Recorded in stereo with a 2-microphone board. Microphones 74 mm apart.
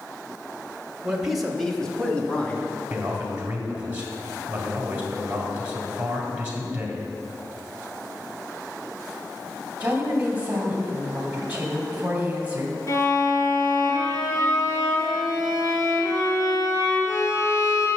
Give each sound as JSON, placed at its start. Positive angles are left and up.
{"t": 1.0, "sound": "a man speaking", "side_deg": -15, "distance_m": 1.0}
{"t": 2.9, "sound": "a man speaking", "side_deg": -20, "distance_m": 1.9}
{"t": 9.8, "sound": "a woman speaking", "side_deg": -20, "distance_m": 2.0}
{"t": 12.9, "sound": "a violin", "side_deg": 55, "distance_m": 2.5}